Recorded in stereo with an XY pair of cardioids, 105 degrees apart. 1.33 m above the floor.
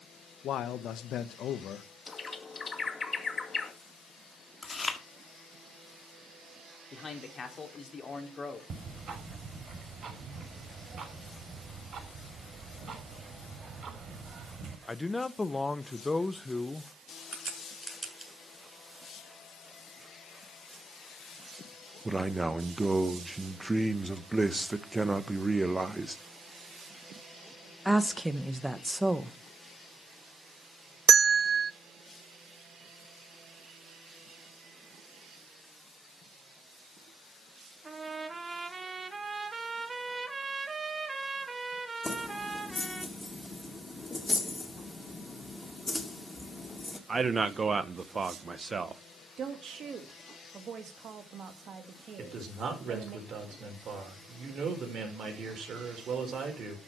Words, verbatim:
while thus bent over. Behind the castle is the orange grove. I do not belong to those who... Would I now indulge in dreams of bliss that cannot be realized? Ask him, is that so? I do not go out in the fog myself. Don't shoot. A voice called from outside the cave. It does not rest with Dodsman far. You know the men, my dear sir, as well as I do.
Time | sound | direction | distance
0.4 | a man speaking | 70° left | 1.2 m
2.1 | a bird | 30° left | 2 m
4.6 | chewing | 30° left | 1.8 m
6.9 | a man speaking | 40° left | 4 m
8.7 | ticking | 50° right | 6 m
14.9 | a man speaking | 20° left | 0.9 m
17.3 | a crack | 20° right | 6 m
22.1 | a man speaking | 20° right | 1.2 m
27.9 | a woman speaking | 10° right | 1.4 m
31.1 | a bell | 45° right | 0.6 m
37.8 | a trumpet | 30° right | 1.5 m
42.0 | keys jangling | 30° left | 2.5 m
47.1 | a man speaking | 40° right | 1.0 m
49.4 | a woman speaking | 55° right | 2.5 m
52.2 | a man speaking | 55° right | 5.5 m